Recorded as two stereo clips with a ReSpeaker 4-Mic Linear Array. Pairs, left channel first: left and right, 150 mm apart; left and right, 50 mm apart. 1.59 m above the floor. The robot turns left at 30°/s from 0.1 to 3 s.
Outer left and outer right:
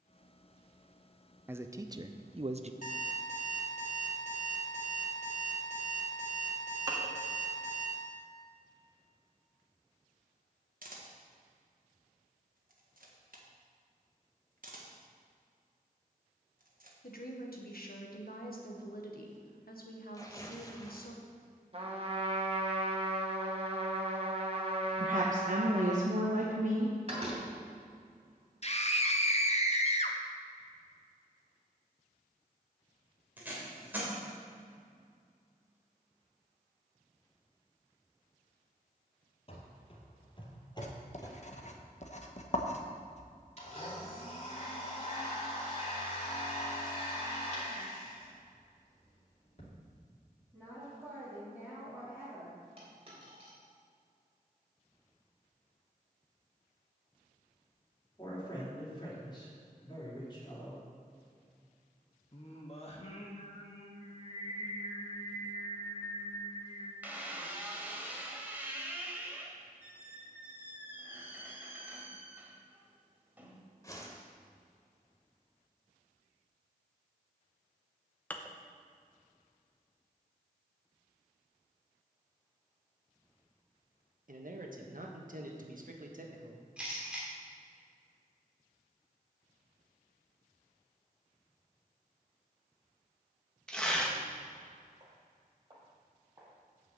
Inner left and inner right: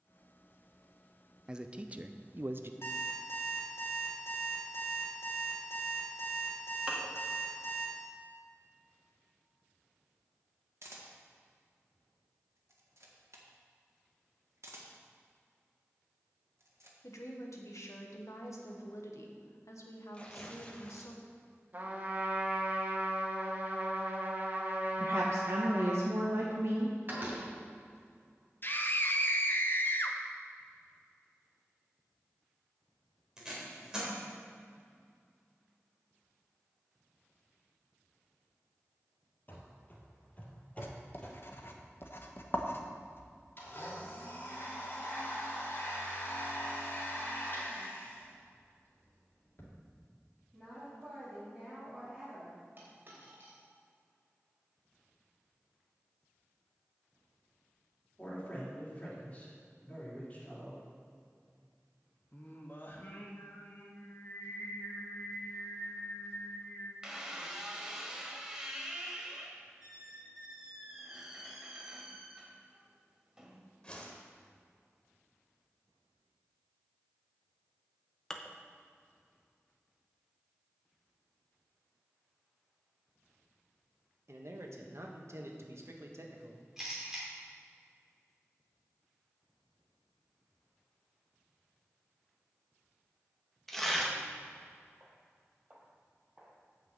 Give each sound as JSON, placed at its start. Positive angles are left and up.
{"t": 1.5, "sound": "a man speaking", "azimuth_deg": -15, "distance_m": 0.6}
{"t": 2.8, "sound": "an alarm clock", "side_deg": 65, "distance_m": 3.0}
{"t": 6.9, "sound": "dishes clattering", "side_deg": -25, "distance_m": 1.5}
{"t": 10.8, "sound": "a camera shutter", "side_deg": -70, "distance_m": 1.7}
{"t": 17.0, "sound": "a woman speaking", "side_deg": 80, "distance_m": 1.5}
{"t": 20.1, "sound": "tearing paper", "side_deg": 20, "distance_m": 1.1}
{"t": 21.7, "sound": "a trumpet", "side_deg": -40, "distance_m": 1.4}
{"t": 25.0, "sound": "a woman speaking", "side_deg": -60, "distance_m": 1.0}
{"t": 27.1, "sound": "a door slam", "side_deg": -45, "distance_m": 2.5}
{"t": 28.6, "sound": "a scream", "side_deg": 45, "distance_m": 1.1}
{"t": 33.4, "sound": "tape being pulled", "side_deg": -10, "distance_m": 3.0}
{"t": 39.5, "sound": "running footsteps", "side_deg": 40, "distance_m": 2.0}
{"t": 40.8, "sound": "writing", "side_deg": 50, "distance_m": 0.9}
{"t": 43.6, "sound": "a blender", "side_deg": 45, "distance_m": 2.5}
{"t": 50.5, "sound": "a woman speaking", "side_deg": -15, "distance_m": 4.0}
{"t": 52.8, "sound": "a dropped coin", "side_deg": -40, "distance_m": 3.0}
{"t": 58.2, "sound": "a man speaking", "side_deg": 30, "distance_m": 3.5}
{"t": 62.3, "sound": "singing", "side_deg": 45, "distance_m": 1.3}
{"t": 67.0, "sound": "a squeak", "side_deg": -15, "distance_m": 1.5}
{"t": 73.8, "sound": "a whoosh", "side_deg": 20, "distance_m": 1.6}
{"t": 78.3, "sound": "dishes clattering", "side_deg": 10, "distance_m": 0.9}
{"t": 84.3, "sound": "a man speaking", "side_deg": -65, "distance_m": 1.4}
{"t": 86.8, "sound": "a camera shutter", "side_deg": -5, "distance_m": 3.0}
{"t": 93.7, "sound": "tearing paper", "side_deg": 5, "distance_m": 1.3}
{"t": 95.0, "sound": "footsteps", "side_deg": -35, "distance_m": 2.5}